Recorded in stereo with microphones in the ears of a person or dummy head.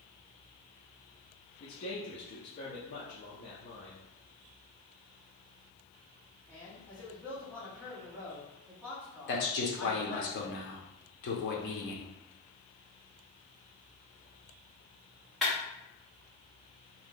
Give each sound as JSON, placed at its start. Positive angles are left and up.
{"t": 1.6, "sound": "a man speaking", "side_deg": 35, "distance_m": 0.6}
{"t": 6.5, "sound": "a man speaking", "side_deg": 5, "distance_m": 1.8}
{"t": 9.3, "sound": "a man speaking", "side_deg": 45, "distance_m": 0.8}
{"t": 15.4, "sound": "a clap", "side_deg": 0, "distance_m": 1.3}